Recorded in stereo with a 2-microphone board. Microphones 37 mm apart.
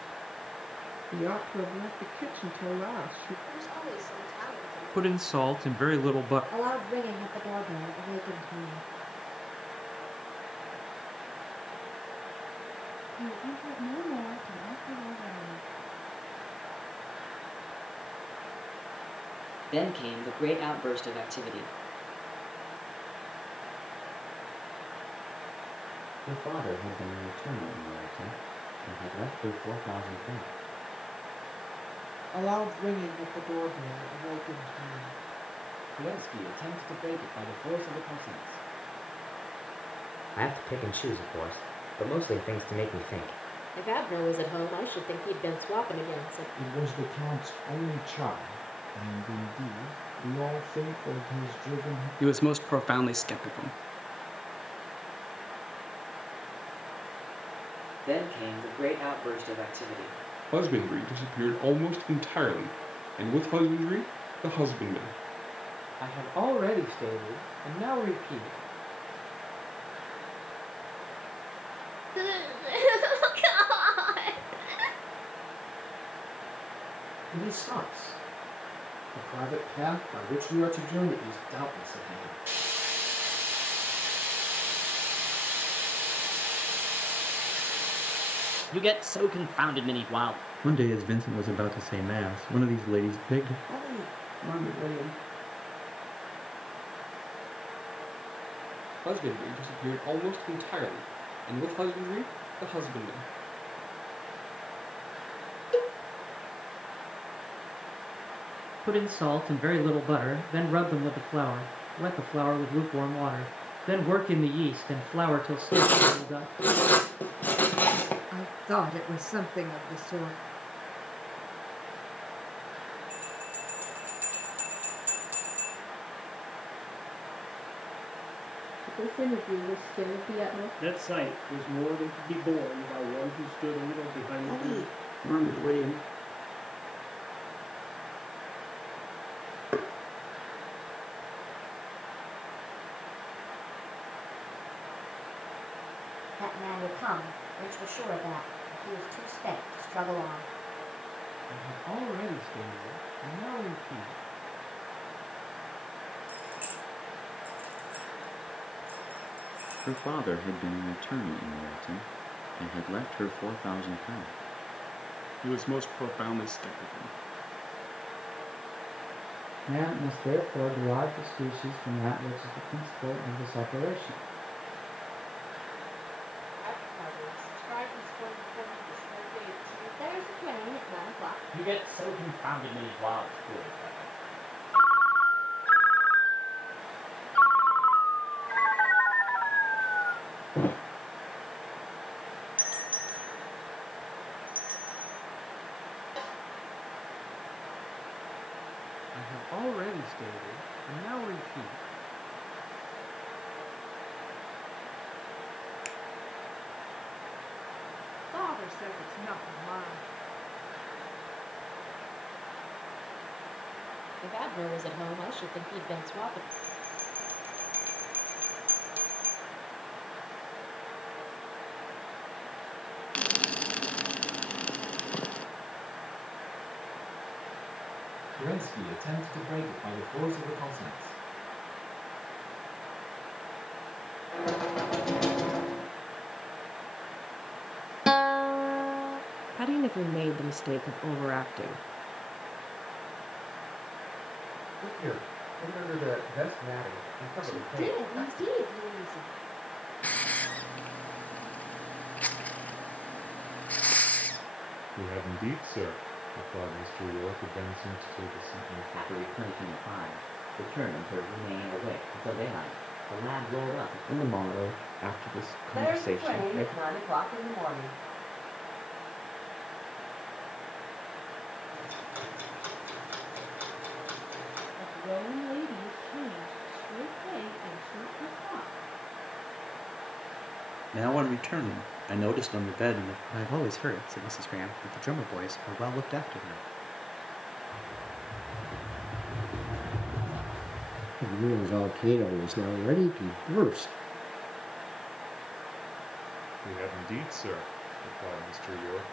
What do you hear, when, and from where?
1.1 s a woman speaking: 50° right (ahead or behind), 2 m
3.5 s a woman speaking: centre (ahead or behind), 5.5 m
4.9 s a man speaking: 15° right (ahead or behind), 1.1 m
6.5 s a woman speaking: 60° right (ahead or behind), 3 m
13.2 s a woman speaking: 50° left (ahead or behind), 2 m
19.7 s a man speaking: 5° left (ahead or behind), 4.5 m
26.3 s a man speaking: 20° right (ahead or behind), 4 m
32.3 s a woman speaking: 5° right (ahead or behind), 3 m
36.0 s a man speaking: 55° right (ahead or behind), 3 m
40.4 s a man speaking: 50° left (ahead or behind), 2 m
43.8 s a woman speaking: 60° left (ahead or behind), 2.5 m
46.6 s a man speaking: 5° right (ahead or behind), 3 m
52.2 s a man speaking: 10° left (ahead or behind), 1.1 m
58.1 s a man speaking: 75° right (ahead or behind), 7.5 m
60.5 s a man speaking: 60° right (ahead or behind), 2.5 m
66.0 s a man speaking: 45° right (ahead or behind), 4 m
72.2 s crying: 65° right (ahead or behind), 2 m
77.3 s a man speaking: 80° right, 6.5 m
82.5 s frying: 75° right (ahead or behind), 7.5 m
88.7 s a man speaking: 20° right (ahead or behind), 1.2 m
90.6 s a man speaking: 25° right (ahead or behind), 1.7 m
93.7 s a woman speaking: 65° right (ahead or behind), 3.5 m
99.0 s a man speaking: 55° right (ahead or behind), 3 m
105.7 s a cowbell: 25° left (ahead or behind), 1.3 m
108.8 s a man speaking: 40° right (ahead or behind), 2.0 m
115.7 s writing: 55° left (ahead or behind), 1.7 m
118.3 s a woman speaking: 25° right (ahead or behind), 1.6 m
123.1 s a bell: 65° right (ahead or behind), 5.5 m
128.9 s a woman speaking: 50° right (ahead or behind), 2 m
130.8 s a man speaking: 25° right (ahead or behind), 2 m
134.4 s a woman speaking: 15° left (ahead or behind), 1.7 m
139.7 s knocking: 60° right (ahead or behind), 1.7 m
146.4 s a woman speaking: 75° right (ahead or behind), 7 m
151.5 s a man speaking: 25° right (ahead or behind), 3 m
156.3 s keys jangling: 65° right (ahead or behind), 5 m
159.9 s a man speaking: 35° left (ahead or behind), 1.3 m
165.4 s a man speaking: 25° left (ahead or behind), 1.2 m
169.7 s a man speaking: 35° right (ahead or behind), 3 m
176.6 s a woman speaking: 75° right (ahead or behind), 7 m
180.0 s a woman speaking: 55° right (ahead or behind), 4 m
181.5 s a man speaking: 45° right (ahead or behind), 5.5 m
184.7 s a ringtone: 45° left (ahead or behind), 0.6 m
190.6 s a thud: 60° left (ahead or behind), 1.2 m
192.6 s a doorbell: 50° right (ahead or behind), 4.5 m
196.2 s a snare drum: centre (ahead or behind), 3.5 m
199.1 s a man speaking: 15° right (ahead or behind), 1.2 m
205.8 s a finger snap: centre (ahead or behind), 0.9 m
208.3 s a woman speaking: 20° right (ahead or behind), 1.7 m
214.2 s a woman speaking: 15° left (ahead or behind), 3.5 m
216.5 s a bell: 70° right (ahead or behind), 1.6 m
223.2 s frying: 35° left (ahead or behind), 0.5 m
228.4 s a man speaking: 80° right, 7 m
234.3 s knocking: 10° left (ahead or behind), 3.5 m
238.1 s a guitar: 15° right (ahead or behind), 1.0 m
239.6 s a woman speaking: 5° right (ahead or behind), 1.1 m
244.8 s a man speaking: 60° right (ahead or behind), 6 m
247.4 s a woman speaking: 10° right (ahead or behind), 4.5 m
250.0 s a hiss: 45° left (ahead or behind), 1.0 m
255.0 s a man speaking: 40° right (ahead or behind), 1.9 m
258.9 s a man speaking: 65° right (ahead or behind), 3.5 m
264.1 s a man speaking: 5° right (ahead or behind), 3 m
265.8 s a woman speaking: 65° right (ahead or behind), 6.5 m
271.7 s ticking: 70° right (ahead or behind), 7 m
274.8 s a woman speaking: 50° right (ahead or behind), 3 m
280.9 s a man speaking: 20° right (ahead or behind), 1.8 m
283.3 s a man speaking: 15° left (ahead or behind), 1.3 m
287.7 s a rattle: 65° right (ahead or behind), 6 m
291.2 s a man speaking: 25° right (ahead or behind), 1.3 m
296.6 s a man speaking: 15° right (ahead or behind), 2.5 m